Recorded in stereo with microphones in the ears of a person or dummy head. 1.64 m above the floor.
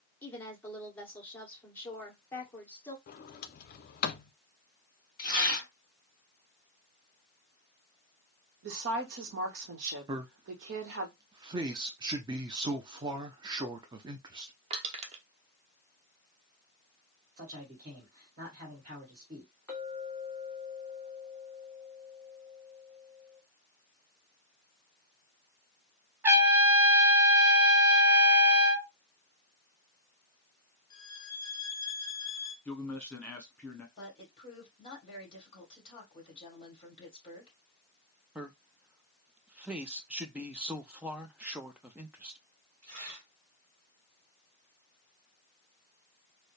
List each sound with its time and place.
0.2 s a woman speaking: 10° left (ahead or behind), 1.8 m
3.1 s a sliding door: 50° left (ahead or behind), 0.6 m
5.2 s tearing paper: 30° left (ahead or behind), 1.9 m
8.6 s a woman speaking: 60° right (ahead or behind), 1.1 m
10.1 s a man speaking: 20° right (ahead or behind), 0.5 m
14.7 s crushing: 35° right (ahead or behind), 1.0 m
17.4 s a man speaking: 45° right (ahead or behind), 2.0 m
19.7 s a clink: centre (ahead or behind), 1.4 m
26.2 s a trumpet: 15° right (ahead or behind), 1.0 m
30.9 s a violin: 20° left (ahead or behind), 1.7 m
32.6 s a man speaking: 10° left (ahead or behind), 1.0 m
34.0 s a woman speaking: 30° left (ahead or behind), 1.8 m
38.4 s a man speaking: 5° right (ahead or behind), 0.5 m
42.8 s tearing paper: 40° right (ahead or behind), 1.8 m